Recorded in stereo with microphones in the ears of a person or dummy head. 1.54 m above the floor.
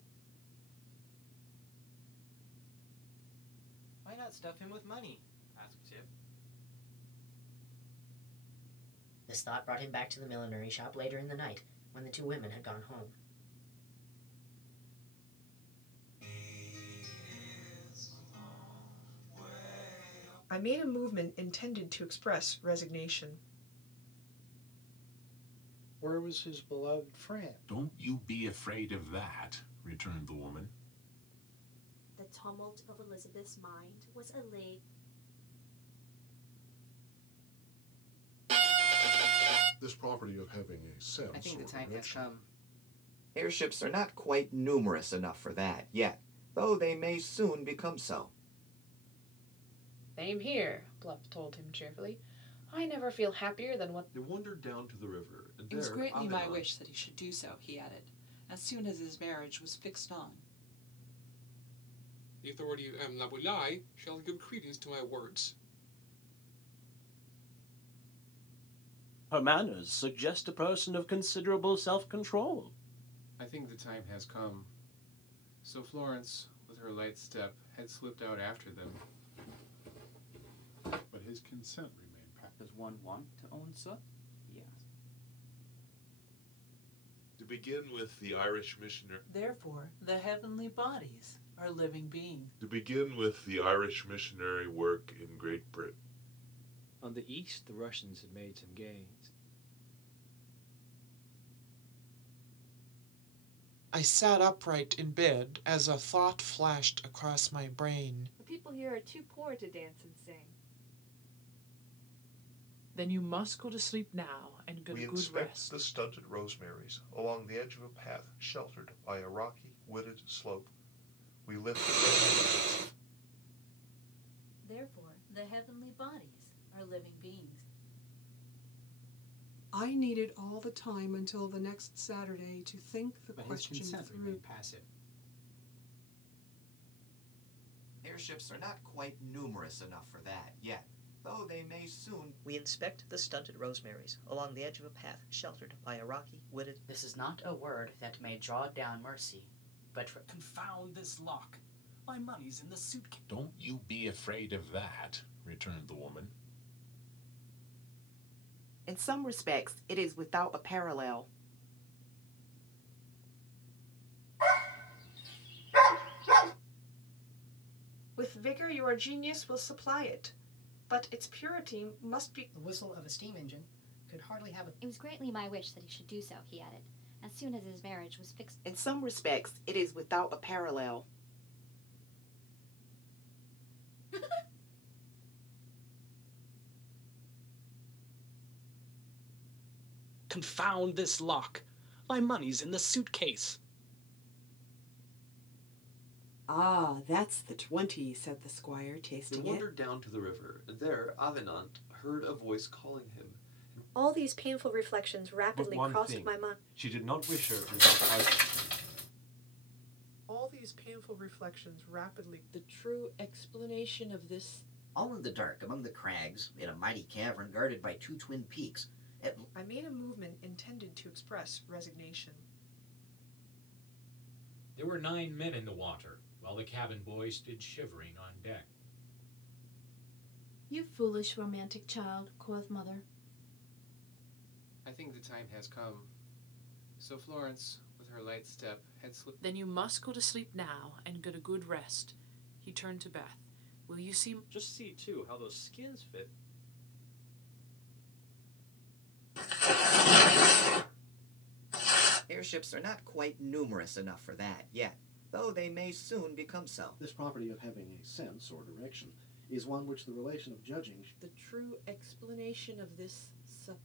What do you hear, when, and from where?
4.0 s a man speaking: 35° left (ahead or behind), 1.1 m; by 6.1 s 75° left (ahead or behind), 1.5 m
9.3 s a man speaking: 45° left (ahead or behind), 1.3 m
16.2 s a guitar: 25° left (ahead or behind), 1.6 m
20.5 s a woman speaking: 55° left (ahead or behind), 1.2 m
26.0 s a man speaking: 55° left (ahead or behind), 1.4 m
27.7 s a man speaking: 80° left, 1.8 m
32.2 s a woman speaking: 65° left (ahead or behind), 1.3 m
38.5 s a violin: 35° right (ahead or behind), 0.5 m
39.8 s a man speaking: 75° left (ahead or behind), 1.3 m
41.3 s a man speaking: 60° left (ahead or behind), 0.9 m
43.4 s a man speaking: 10° right (ahead or behind), 0.7 m
50.2 s a woman speaking: 10° left (ahead or behind), 1.1 m
54.1 s a man speaking: 85° left, 1.7 m
55.7 s a woman speaking: 85° left, 1.3 m
62.4 s a man speaking: 50° left (ahead or behind), 1.0 m
69.3 s a man speaking: 15° left (ahead or behind), 0.5 m
73.4 s a man speaking: 75° left (ahead or behind), 0.9 m
78.8 s footsteps: 35° left (ahead or behind), 1.9 m; by 81.0 s 10° left (ahead or behind), 1.7 m
81.1 s a man speaking: 80° left, 0.9 m
82.6 s a man speaking: 35° left (ahead or behind), 0.8 m
87.4 s a man speaking: 55° left (ahead or behind), 1.0 m
89.3 s a woman speaking: 80° left, 1.5 m
92.6 s a man speaking: 5° right (ahead or behind), 1.1 m
97.0 s a man speaking: 5° left (ahead or behind), 0.7 m
103.9 s a woman speaking: 65° right (ahead or behind), 0.6 m
108.4 s a woman speaking: 5° right (ahead or behind), 0.7 m
113.0 s a woman speaking: 10° right (ahead or behind), 0.7 m
114.9 s a man speaking: 15° left (ahead or behind), 1.1 m
121.8 s snoring: 30° right (ahead or behind), 0.8 m
124.6 s a woman speaking: 75° left (ahead or behind), 1.4 m
129.7 s a woman speaking: 85° left, 0.9 m
133.4 s a man speaking: 75° left (ahead or behind), 1.6 m
138.0 s a man speaking: 80° left, 1.6 m
142.4 s a man speaking: 15° right (ahead or behind), 0.5 m
146.9 s a man speaking: 20° left (ahead or behind), 1.1 m
150.3 s a man speaking: 80° left, 1.7 m
153.3 s a man speaking: 30° left (ahead or behind), 0.7 m
158.9 s a woman speaking: 5° right (ahead or behind), 0.5 m
164.4 s a dog barking: 45° left (ahead or behind), 1.5 m
168.2 s a woman speaking: 85° left, 1.7 m
172.5 s a man speaking: 80° left, 1.7 m
174.8 s a woman speaking: 5° left (ahead or behind), 0.7 m
178.7 s a woman speaking: 15° left (ahead or behind), 0.8 m
184.1 s a giggle: 35° left (ahead or behind), 0.7 m
190.3 s a man speaking: centre (ahead or behind), 0.5 m
196.5 s a woman speaking: 30° left (ahead or behind), 0.6 m
199.3 s a man speaking: 70° left (ahead or behind), 1.4 m
203.9 s a woman speaking: 45° right (ahead or behind), 0.6 m
205.5 s a man speaking: 5° left (ahead or behind), 1.2 m
207.2 s an explosion: 35° left (ahead or behind), 1.5 m
210.3 s a woman speaking: 55° right (ahead or behind), 0.8 m
212.5 s a woman speaking: 35° left (ahead or behind), 0.9 m
214.9 s a man speaking: 85° left, 1.8 m
219.6 s a woman speaking: 60° left (ahead or behind), 0.9 m
224.8 s a man speaking: 85° left, 1.6 m
230.7 s a woman speaking: 60° left (ahead or behind), 1.2 m
234.8 s a man speaking: 75° left (ahead or behind), 1.2 m
239.4 s a woman speaking: 55° right (ahead or behind), 0.6 m
244.5 s a man speaking: 45° left (ahead or behind), 0.9 m
249.4 s tearing paper: 45° left (ahead or behind), 1.0 m
252.3 s a man speaking: 45° right (ahead or behind), 0.6 m
257.0 s a man speaking: 30° left (ahead or behind), 0.8 m
261.2 s a woman speaking: 30° right (ahead or behind), 0.6 m